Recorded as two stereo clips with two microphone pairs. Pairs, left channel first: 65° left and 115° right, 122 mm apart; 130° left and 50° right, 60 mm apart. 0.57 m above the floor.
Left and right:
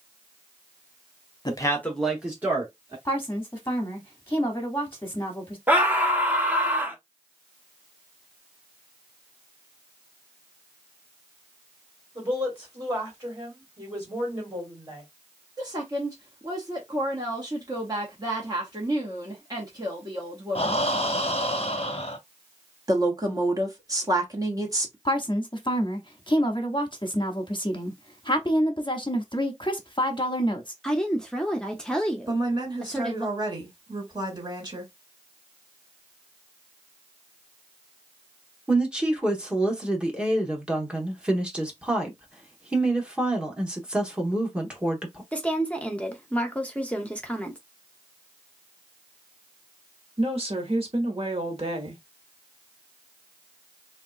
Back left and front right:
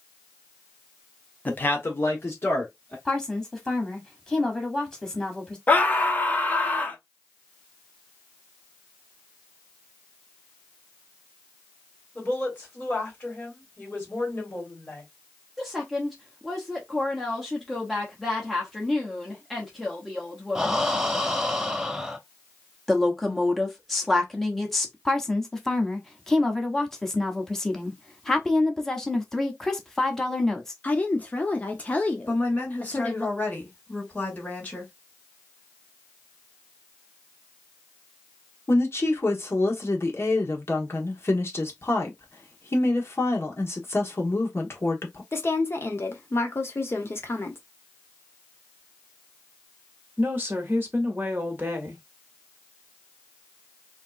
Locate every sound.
1.4 s a man speaking: 85° left, 0.8 m; by 3.0 s straight behind, 1.7 m
3.0 s a woman speaking: 60° left, 1.2 m
5.7 s a scream: straight behind, 0.8 m
12.2 s a woman speaking: 170° right, 2 m
15.6 s a woman speaking: 140° right, 1.0 m
20.6 s breathing: 30° left, 0.6 m
22.9 s a woman speaking: 140° right, 1.1 m
25.1 s a woman speaking: 50° left, 0.8 m
30.8 s a woman speaking: 140° left, 0.6 m
32.3 s a woman speaking: 165° right, 2 m
38.7 s a woman speaking: 165° left, 1.1 m
45.3 s a woman speaking: 140° left, 0.8 m
50.2 s a woman speaking: 95° right, 1.2 m